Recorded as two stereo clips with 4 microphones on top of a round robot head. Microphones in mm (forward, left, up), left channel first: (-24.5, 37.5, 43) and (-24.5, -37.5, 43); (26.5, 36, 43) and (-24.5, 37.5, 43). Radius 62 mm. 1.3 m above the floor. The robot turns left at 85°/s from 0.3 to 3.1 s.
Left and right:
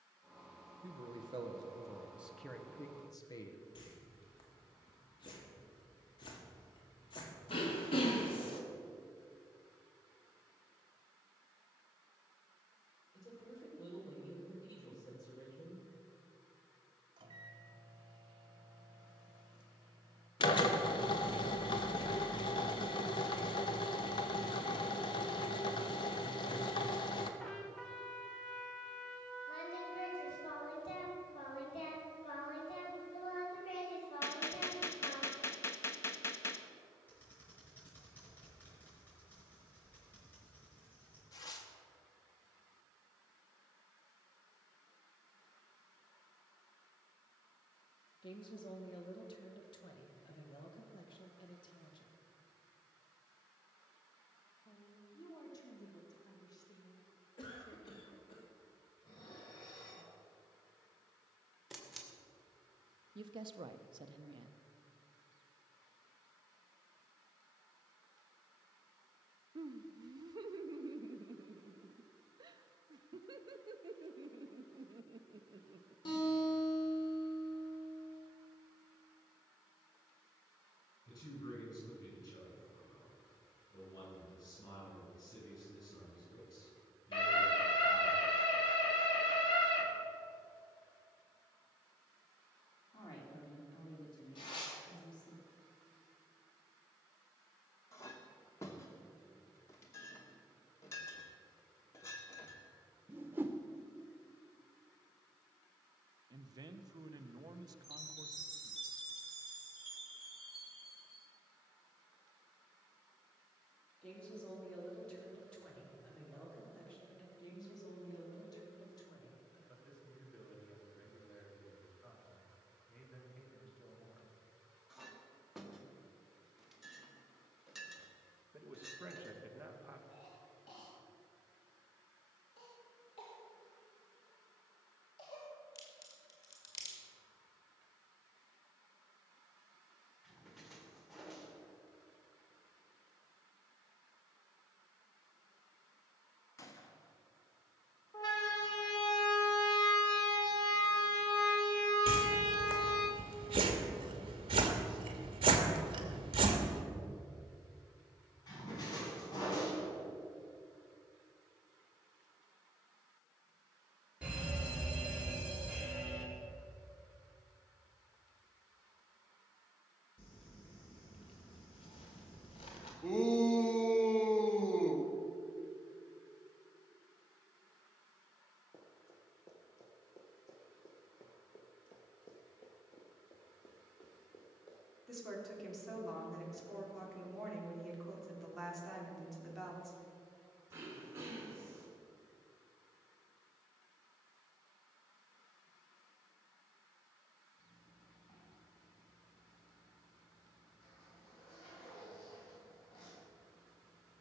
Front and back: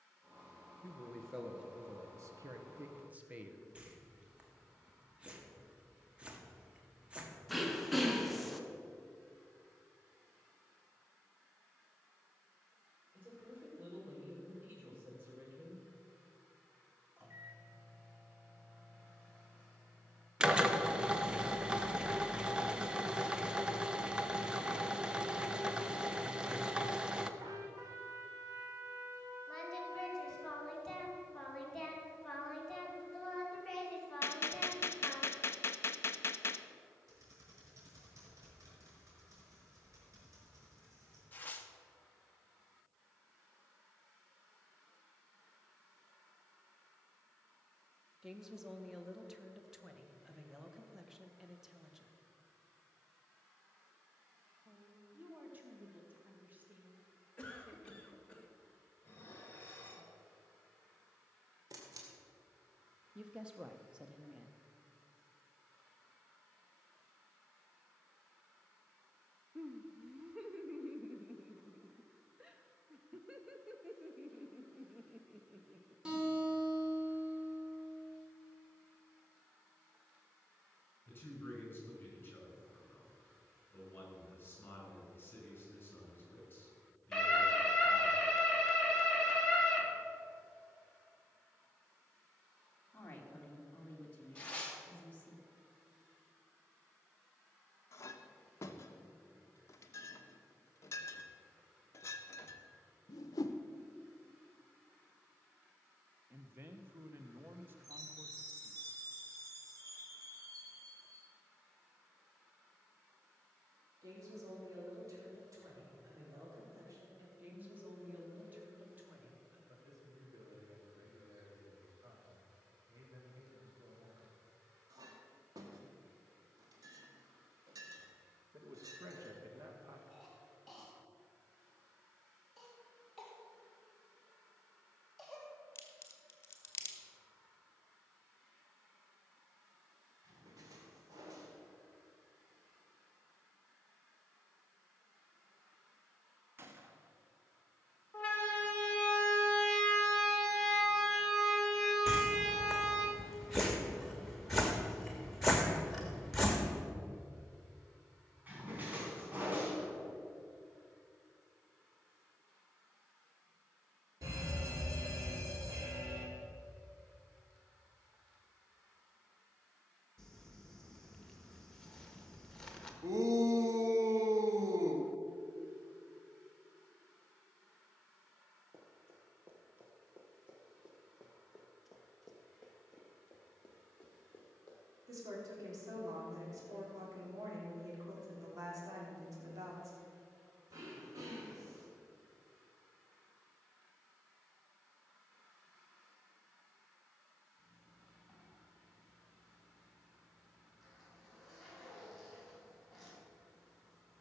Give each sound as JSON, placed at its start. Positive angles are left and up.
{"t": 0.8, "sound": "a man speaking", "azimuth_deg": -50, "distance_m": 1.3}
{"t": 3.8, "sound": "a whoosh", "azimuth_deg": 110, "distance_m": 1.8}
{"t": 7.5, "sound": "throat clearing", "azimuth_deg": 90, "distance_m": 1.4}
{"t": 13.1, "sound": "a man speaking", "azimuth_deg": 130, "distance_m": 5.0}
{"t": 17.2, "sound": "a microwave", "azimuth_deg": -105, "distance_m": 1.2}
{"t": 20.4, "sound": "a drill", "azimuth_deg": 105, "distance_m": 0.8}
{"t": 27.4, "sound": "a trumpet", "azimuth_deg": 170, "distance_m": 2.0}
{"t": 29.5, "sound": "singing", "azimuth_deg": 75, "distance_m": 3.0}
{"t": 34.2, "sound": "a gunshot", "azimuth_deg": 35, "distance_m": 0.6}
{"t": 37.1, "sound": "typing on a keyboard", "azimuth_deg": 160, "distance_m": 6.0}
{"t": 41.3, "sound": "tearing paper", "azimuth_deg": 55, "distance_m": 1.3}
{"t": 48.2, "sound": "a woman speaking", "azimuth_deg": 95, "distance_m": 1.6}
{"t": 54.6, "sound": "a woman speaking", "azimuth_deg": 120, "distance_m": 1.9}
{"t": 57.4, "sound": "a cough", "azimuth_deg": 65, "distance_m": 2.5}
{"t": 59.0, "sound": "dishes clattering", "azimuth_deg": 50, "distance_m": 3.0}
{"t": 61.7, "sound": "a camera shutter", "azimuth_deg": 180, "distance_m": 2.0}
{"t": 63.1, "sound": "a woman speaking", "azimuth_deg": -105, "distance_m": 0.7}
{"t": 69.5, "sound": "laughter", "azimuth_deg": -110, "distance_m": 0.7}
{"t": 76.0, "sound": "a guitar", "azimuth_deg": 105, "distance_m": 5.0}
{"t": 81.1, "sound": "a man speaking", "azimuth_deg": 50, "distance_m": 6.0}
{"t": 87.1, "sound": "a scream", "azimuth_deg": 75, "distance_m": 4.5}
{"t": 92.9, "sound": "a woman speaking", "azimuth_deg": 60, "distance_m": 2.5}
{"t": 94.3, "sound": "tearing paper", "azimuth_deg": 65, "distance_m": 2.5}
{"t": 97.9, "sound": "a clink", "azimuth_deg": 30, "distance_m": 1.0}
{"t": 103.1, "sound": "a whoosh", "azimuth_deg": -20, "distance_m": 0.7}
{"t": 106.3, "sound": "a man speaking", "azimuth_deg": -125, "distance_m": 0.9}
{"t": 107.8, "sound": "a chime", "azimuth_deg": -175, "distance_m": 5.0}
{"t": 114.0, "sound": "a woman speaking", "azimuth_deg": 165, "distance_m": 4.5}
{"t": 117.4, "sound": "a woman speaking", "azimuth_deg": 120, "distance_m": 3.0}
{"t": 119.7, "sound": "a man speaking", "azimuth_deg": 170, "distance_m": 3.5}
{"t": 124.9, "sound": "a clink", "azimuth_deg": -175, "distance_m": 1.6}
{"t": 128.5, "sound": "a man speaking", "azimuth_deg": -155, "distance_m": 1.9}
{"t": 130.1, "sound": "a cough", "azimuth_deg": 85, "distance_m": 2.0}
{"t": 135.8, "sound": "a crack", "azimuth_deg": 40, "distance_m": 1.8}
{"t": 140.2, "sound": "a splash", "azimuth_deg": -175, "distance_m": 2.0}
{"t": 146.6, "sound": "a gunshot", "azimuth_deg": 135, "distance_m": 1.3}
{"t": 148.1, "sound": "a siren", "azimuth_deg": 50, "distance_m": 2.5}
{"t": 152.1, "sound": "a whoosh", "azimuth_deg": -90, "distance_m": 1.1}
{"t": 158.5, "sound": "a splash", "azimuth_deg": 125, "distance_m": 3.5}
{"t": 164.2, "sound": "a fire alarm", "azimuth_deg": -165, "distance_m": 5.0}
{"t": 170.2, "sound": "crumpling", "azimuth_deg": 75, "distance_m": 1.7}
{"t": 173.0, "sound": "a shout", "azimuth_deg": 165, "distance_m": 1.8}
{"t": 178.7, "sound": "running footsteps", "azimuth_deg": 145, "distance_m": 2.5}
{"t": 185.1, "sound": "a woman speaking", "azimuth_deg": 180, "distance_m": 3.5}
{"t": 190.7, "sound": "throat clearing", "azimuth_deg": -145, "distance_m": 2.5}
{"t": 197.6, "sound": "a zipper", "azimuth_deg": 85, "distance_m": 6.0}